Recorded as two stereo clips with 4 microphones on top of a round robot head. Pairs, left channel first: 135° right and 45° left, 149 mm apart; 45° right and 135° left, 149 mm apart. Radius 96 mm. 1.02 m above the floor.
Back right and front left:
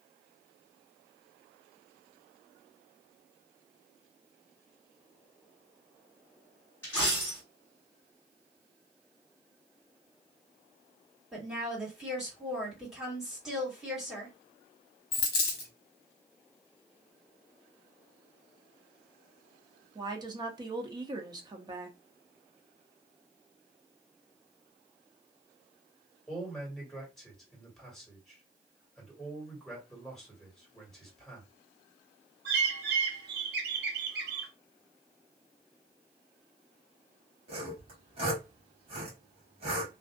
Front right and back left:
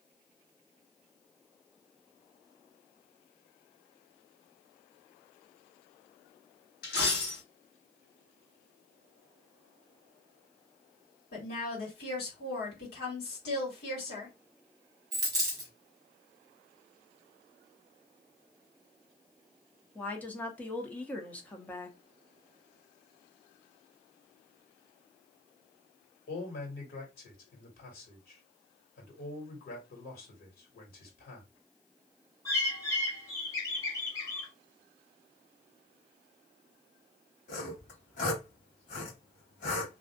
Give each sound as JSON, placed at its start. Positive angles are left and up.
{"t": 6.8, "sound": "a dropped coin", "azimuth_deg": -60, "distance_m": 1.9}
{"t": 11.3, "sound": "a woman speaking", "azimuth_deg": -45, "distance_m": 1.6}
{"t": 15.1, "sound": "a dropped coin", "azimuth_deg": -155, "distance_m": 0.8}
{"t": 19.9, "sound": "a woman speaking", "azimuth_deg": 25, "distance_m": 0.7}
{"t": 26.3, "sound": "a man speaking", "azimuth_deg": -50, "distance_m": 1.8}
{"t": 32.5, "sound": "a bird", "azimuth_deg": 25, "distance_m": 0.7}
{"t": 37.5, "sound": "sawing", "azimuth_deg": -5, "distance_m": 1.3}